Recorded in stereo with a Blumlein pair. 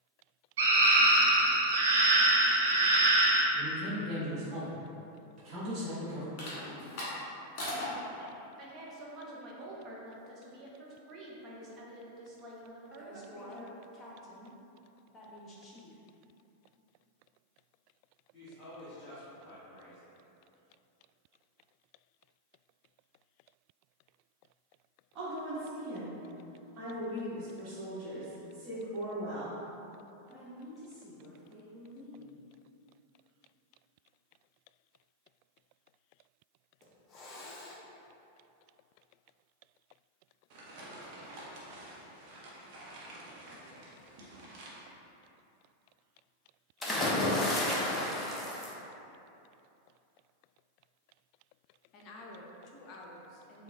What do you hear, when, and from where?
0.6 s a scream: 60° right, 1.0 m
3.5 s a man speaking: 20° right, 1.1 m
6.4 s crushing: 40° left, 1.4 m
8.6 s a woman speaking: 30° right, 0.9 m
13.0 s a woman speaking: 15° left, 1.0 m
18.3 s a woman speaking: 30° left, 1.6 m
25.1 s a woman speaking: 30° right, 1.4 m
30.3 s a woman speaking: 10° left, 0.9 m
36.8 s a hiss: 30° left, 0.6 m
40.5 s crumpling: 45° right, 0.8 m
46.8 s a splash: 15° left, 0.6 m
51.9 s a woman speaking: 35° left, 0.7 m